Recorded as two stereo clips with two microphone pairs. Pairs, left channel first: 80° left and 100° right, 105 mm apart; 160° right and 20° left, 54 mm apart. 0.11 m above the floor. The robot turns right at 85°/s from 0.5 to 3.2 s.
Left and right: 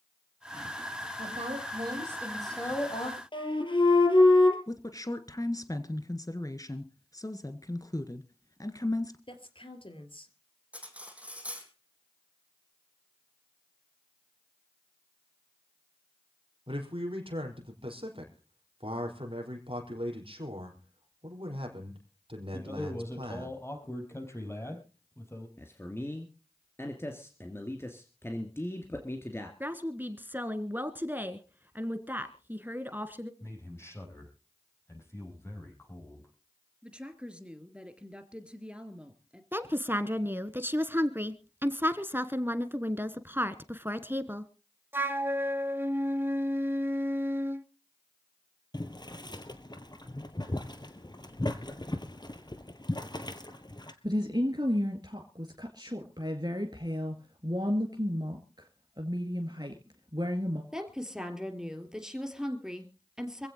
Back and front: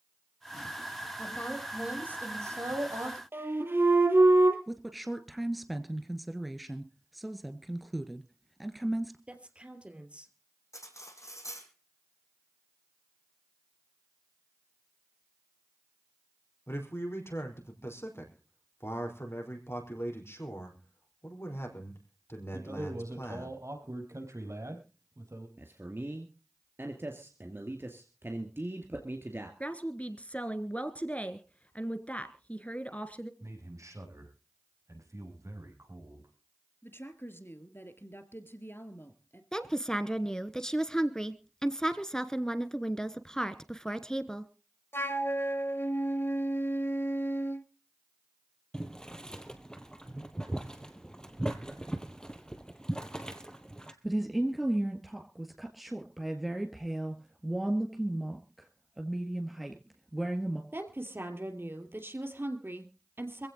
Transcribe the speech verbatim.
About homes in Seoul of With but short time spent in consideration, so Zeb concluded, and commenced That's countenance. But if we return to the Pacific, far from every populated shore, what would happen to Ned The other Land's was a plan? tall, awkward country lad with a As for me, Anytus and Miletus can indeed put me to death. Grass will be selling well today, and with that he hurried off to the made him shudder and feel very cold. The trackers knew that it conducted to the Alamo. And Then Cassandra knew that she was hungry and sat herself in one of the windows apart before a table. But his incoherent talk was cut short by a very pale, wan-looking monk of medium height, wearing a monk. Then Cassandra knew that she was hungry and sat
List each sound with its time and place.
1.2 s a woman speaking: 110° right, 5 m; by 3.2 s 60° left, 5 m
3.3 s a flute: 55° left, 3 m
4.7 s a woman speaking: 105° left, 1.4 m
9.3 s a woman speaking: 80° left, 2.5 m
10.7 s cutlery clinking: 175° right, 3.5 m
16.7 s a man speaking: 125° right, 4.5 m
22.5 s a man speaking: 20° left, 4.5 m
25.6 s a man speaking: 25° left, 2 m
29.6 s a woman speaking: 145° right, 1.2 m
33.4 s a man speaking: 20° left, 6 m
36.8 s a woman speaking: 175° right, 2 m
39.5 s a woman speaking: 105° right, 1.1 m
44.9 s a flute: 155° right, 1.0 m
48.7 s boiling: 125° left, 1.5 m
54.0 s a woman speaking: 70° right, 2.0 m
60.7 s a woman speaking: 15° right, 2.5 m